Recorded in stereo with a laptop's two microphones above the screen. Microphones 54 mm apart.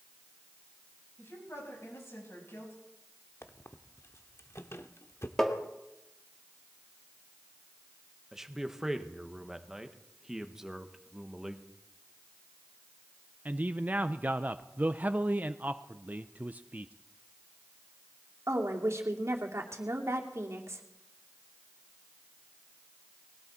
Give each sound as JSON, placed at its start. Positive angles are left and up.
{"t": 1.2, "sound": "a woman speaking", "side_deg": 50, "distance_m": 8.0}
{"t": 3.4, "sound": "a squeak", "side_deg": 55, "distance_m": 0.9}
{"t": 5.4, "sound": "tapping", "side_deg": 10, "distance_m": 1.5}
{"t": 8.3, "sound": "a man speaking", "side_deg": -5, "distance_m": 1.0}
{"t": 13.4, "sound": "a man speaking", "side_deg": -30, "distance_m": 0.5}
{"t": 18.5, "sound": "a woman speaking", "side_deg": -60, "distance_m": 2.5}